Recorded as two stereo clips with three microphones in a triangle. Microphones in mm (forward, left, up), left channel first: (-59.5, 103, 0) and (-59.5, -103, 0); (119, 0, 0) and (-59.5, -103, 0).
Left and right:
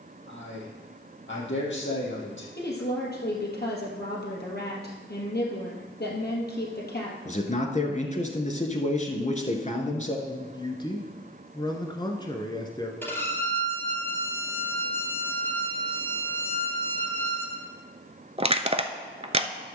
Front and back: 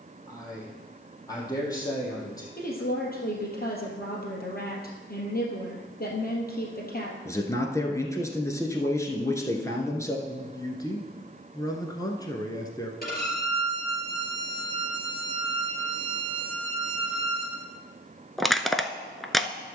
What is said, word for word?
I I dare say on the t- It is largely because of Robber the Rat and Nibbler that men keep the cat. Was it not their interest in the situation in which they found themselves? Beauty? Or on the contrary, as their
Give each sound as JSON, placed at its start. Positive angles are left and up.
{"t": 0.3, "sound": "a man speaking", "azimuth_deg": 100, "distance_m": 3.5}
{"t": 2.6, "sound": "a woman speaking", "azimuth_deg": 65, "distance_m": 2.5}
{"t": 7.2, "sound": "a man speaking", "azimuth_deg": 95, "distance_m": 1.4}
{"t": 10.3, "sound": "a man speaking", "azimuth_deg": 70, "distance_m": 1.1}
{"t": 13.0, "sound": "a violin", "azimuth_deg": 15, "distance_m": 2.5}
{"t": 18.4, "sound": "crushing", "azimuth_deg": -60, "distance_m": 0.5}